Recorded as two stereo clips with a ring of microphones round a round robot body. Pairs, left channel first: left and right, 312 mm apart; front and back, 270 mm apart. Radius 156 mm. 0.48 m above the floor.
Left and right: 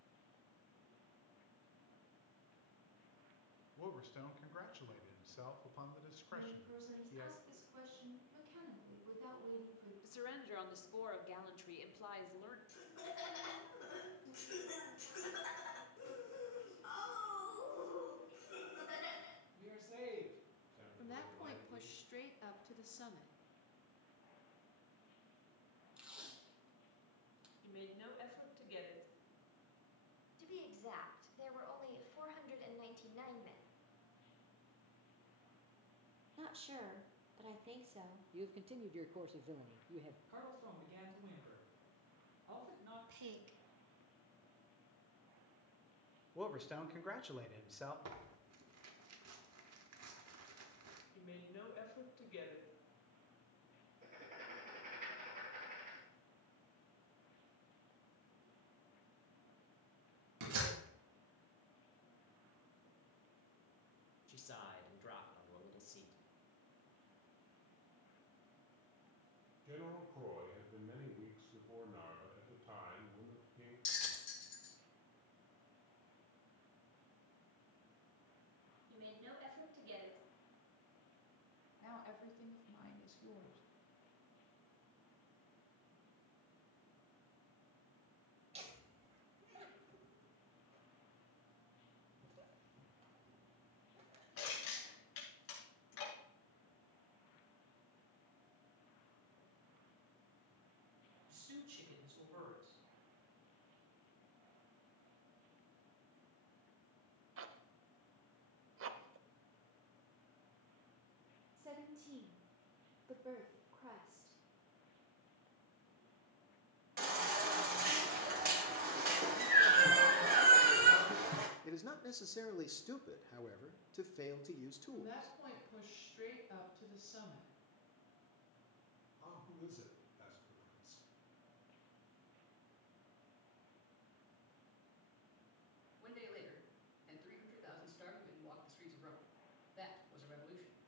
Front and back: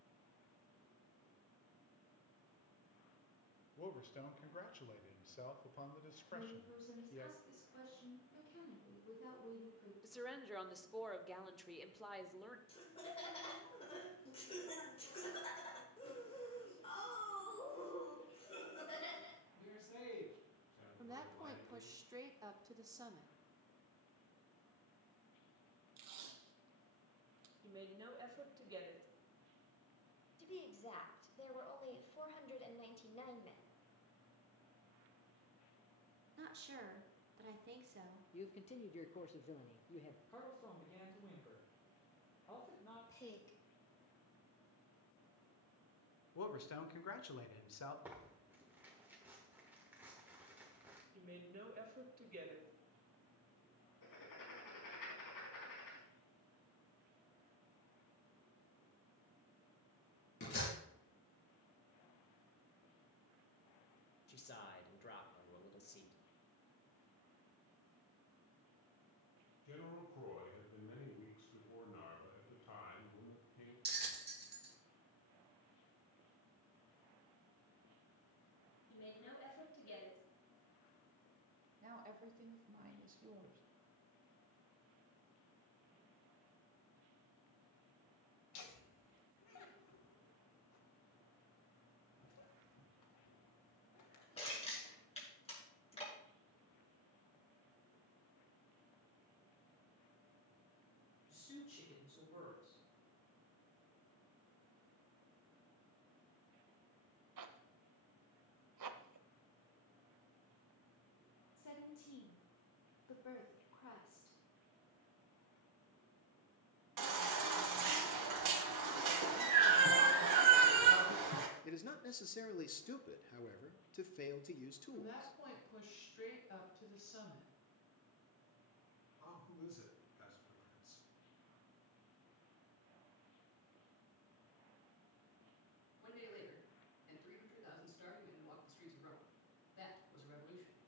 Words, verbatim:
Wolverstone congratulated himself upon the discretion the person has he asked had... this question mechanically, without waiting for... The surrender on the score of gallantry implies learning... Oh! We are saved! From that point, push straight up to the summit. He made no effort to get it. To be exact, there were only four hundred ninety-nine men. Not sure, but I think so. You've continued your course of villainy. You have... Cardlestone began to whimper. Elephant not... Pig. Wolverstone congratulated himself. He made no effort to get it. She sighed and dropped onto a little seat. General Croy had been many weeks before Narva at the time when the king... He made no effort to get it. Now everything of mine is yours. Stew chickens or birds? Seventeen. The birth of Christ. It is not necessarily stupid, however, to fail to use tools. From that point, push straight up to the summit. Oh, who is it? Asked the prince. One day later, and three hundred thousand starving men walked the streets of Rome. That was a revolution.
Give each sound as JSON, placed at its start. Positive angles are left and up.
{"t": 3.8, "sound": "a man speaking", "azimuth_deg": 60, "distance_m": 1.6}
{"t": 6.3, "sound": "a woman speaking", "azimuth_deg": -60, "distance_m": 5.5}
{"t": 10.0, "sound": "a woman speaking", "azimuth_deg": 90, "distance_m": 1.3}
{"t": 12.7, "sound": "laughter", "azimuth_deg": 65, "distance_m": 1.7}
{"t": 19.6, "sound": "a man speaking", "azimuth_deg": -25, "distance_m": 5.0}
{"t": 21.0, "sound": "a woman speaking", "azimuth_deg": 110, "distance_m": 1.0}
{"t": 26.0, "sound": "tape being pulled", "azimuth_deg": -175, "distance_m": 1.5}
{"t": 27.6, "sound": "a woman speaking", "azimuth_deg": 105, "distance_m": 4.0}
{"t": 30.4, "sound": "a woman speaking", "azimuth_deg": 65, "distance_m": 2.5}
{"t": 36.4, "sound": "a woman speaking", "azimuth_deg": -155, "distance_m": 1.4}
{"t": 38.3, "sound": "a man speaking", "azimuth_deg": -40, "distance_m": 0.7}
{"t": 40.3, "sound": "a man speaking", "azimuth_deg": -80, "distance_m": 2.0}
{"t": 43.1, "sound": "a woman speaking", "azimuth_deg": -80, "distance_m": 1.2}
{"t": 46.4, "sound": "a man speaking", "azimuth_deg": 0, "distance_m": 1.3}
{"t": 48.0, "sound": "tearing paper", "azimuth_deg": -100, "distance_m": 1.2}
{"t": 51.1, "sound": "a woman speaking", "azimuth_deg": 125, "distance_m": 5.0}
{"t": 54.0, "sound": "writing", "azimuth_deg": -25, "distance_m": 4.0}
{"t": 60.4, "sound": "a door slam", "azimuth_deg": -60, "distance_m": 6.0}
{"t": 64.3, "sound": "a man speaking", "azimuth_deg": 45, "distance_m": 2.5}
{"t": 69.7, "sound": "a man speaking", "azimuth_deg": -15, "distance_m": 2.0}
{"t": 73.8, "sound": "a bell", "azimuth_deg": 135, "distance_m": 2.5}
{"t": 78.9, "sound": "a woman speaking", "azimuth_deg": -50, "distance_m": 6.0}
{"t": 81.8, "sound": "a woman speaking", "azimuth_deg": 120, "distance_m": 2.0}
{"t": 88.5, "sound": "laughter", "azimuth_deg": -20, "distance_m": 2.5}
{"t": 94.4, "sound": "crushing", "azimuth_deg": 70, "distance_m": 6.0}
{"t": 101.3, "sound": "a man speaking", "azimuth_deg": -70, "distance_m": 6.0}
{"t": 107.4, "sound": "a zipper", "azimuth_deg": -140, "distance_m": 0.7}
{"t": 111.6, "sound": "a woman speaking", "azimuth_deg": -15, "distance_m": 1.4}
{"t": 117.0, "sound": "a baby crying", "azimuth_deg": -150, "distance_m": 1.8}
{"t": 121.6, "sound": "a man speaking", "azimuth_deg": 20, "distance_m": 0.9}
{"t": 124.9, "sound": "a woman speaking", "azimuth_deg": 35, "distance_m": 2.5}
{"t": 129.2, "sound": "a man speaking", "azimuth_deg": 20, "distance_m": 5.5}
{"t": 136.0, "sound": "a man speaking", "azimuth_deg": 0, "distance_m": 7.0}